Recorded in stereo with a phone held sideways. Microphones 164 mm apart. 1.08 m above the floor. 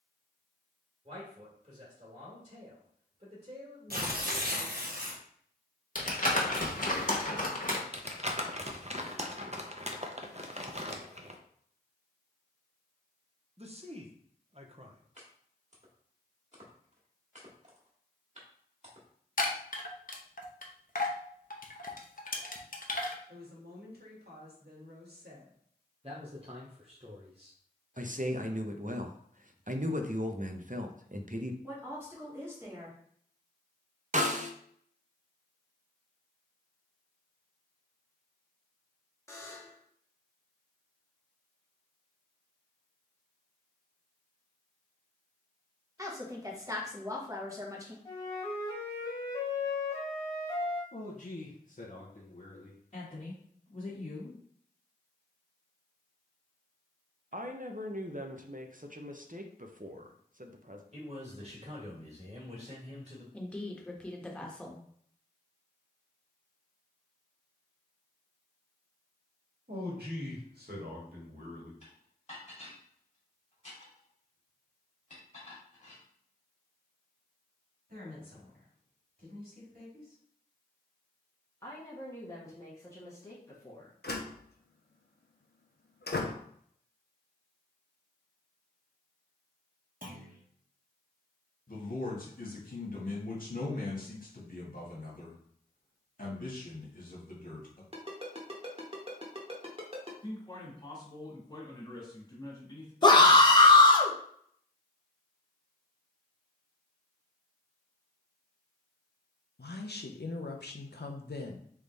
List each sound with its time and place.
1.1 s a man speaking: 40° right (ahead or behind), 1.8 m
3.9 s tearing paper: 65° right (ahead or behind), 0.9 m
6.0 s crumpling: 55° left (ahead or behind), 1.2 m
7.9 s crumpling: 40° right (ahead or behind), 0.5 m
13.6 s a man speaking: 40° right (ahead or behind), 0.7 m
15.2 s chopping: 45° right (ahead or behind), 1.5 m
19.4 s a chime: 55° left (ahead or behind), 0.7 m
23.3 s a woman speaking: 75° right (ahead or behind), 1.6 m
26.0 s a man speaking: 35° right (ahead or behind), 0.7 m
28.0 s a man speaking: 55° right (ahead or behind), 0.6 m
31.6 s a woman speaking: 15° right (ahead or behind), 1.6 m
34.1 s a snare drum: 45° right (ahead or behind), 0.5 m
39.3 s a buzzer: 15° left (ahead or behind), 0.9 m
46.0 s a woman speaking: 20° right (ahead or behind), 1.1 m
48.0 s a flute: 20° left (ahead or behind), 2 m
50.9 s a man speaking: 50° left (ahead or behind), 0.9 m
52.9 s a woman speaking: 40° left (ahead or behind), 1.4 m
57.3 s a woman speaking: 55° right (ahead or behind), 0.6 m
60.9 s a man speaking: 40° right (ahead or behind), 1.7 m
63.3 s a woman speaking: 5° left (ahead or behind), 1.0 m
69.7 s a man speaking: 75° right (ahead or behind), 1.7 m
71.8 s dishes clattering: 40° left (ahead or behind), 1.8 m
77.9 s a woman speaking: 60° right (ahead or behind), 2 m
81.6 s a woman speaking: 20° left (ahead or behind), 1.2 m
84.0 s a door slam: 75° left (ahead or behind), 0.6 m
90.0 s a clunk: 55° right (ahead or behind), 1.0 m
91.7 s a man speaking: 60° left (ahead or behind), 1.6 m
97.9 s a ringtone: 35° right (ahead or behind), 1.0 m
100.2 s a man speaking: 25° left (ahead or behind), 2.5 m
103.0 s a scream: 25° left (ahead or behind), 0.9 m
109.6 s a woman speaking: 85° left, 0.7 m